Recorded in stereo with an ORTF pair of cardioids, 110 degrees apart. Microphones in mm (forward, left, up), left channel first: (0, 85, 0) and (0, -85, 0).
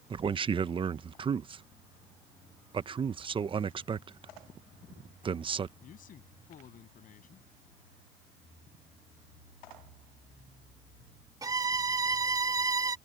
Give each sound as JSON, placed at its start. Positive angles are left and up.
{"t": 0.1, "sound": "a man speaking", "azimuth_deg": -30}
{"t": 5.8, "sound": "a man speaking", "azimuth_deg": 55}
{"t": 11.4, "sound": "a violin", "azimuth_deg": -20}